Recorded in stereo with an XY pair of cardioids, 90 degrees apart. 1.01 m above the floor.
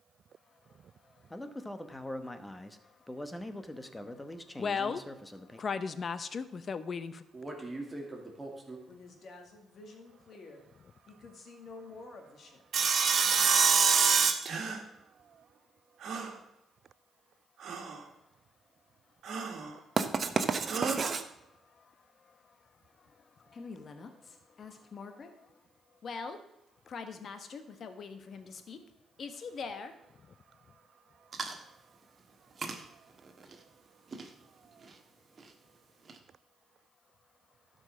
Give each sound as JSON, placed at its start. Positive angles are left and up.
{"t": 1.3, "sound": "a man speaking", "azimuth_deg": 20, "distance_m": 1.0}
{"t": 4.6, "sound": "a woman speaking", "azimuth_deg": 50, "distance_m": 0.6}
{"t": 7.3, "sound": "a man speaking", "azimuth_deg": -15, "distance_m": 2.5}
{"t": 8.9, "sound": "a woman speaking", "azimuth_deg": 65, "distance_m": 2.0}
{"t": 12.7, "sound": "sawing", "azimuth_deg": -50, "distance_m": 1.3}
{"t": 14.4, "sound": "a gasp", "azimuth_deg": -65, "distance_m": 1.9}
{"t": 20.0, "sound": "writing", "azimuth_deg": -35, "distance_m": 0.9}
{"t": 23.5, "sound": "a woman speaking", "azimuth_deg": 50, "distance_m": 1.0}
{"t": 26.0, "sound": "a woman speaking", "azimuth_deg": 60, "distance_m": 1.2}
{"t": 31.3, "sound": "chewing", "azimuth_deg": -35, "distance_m": 1.4}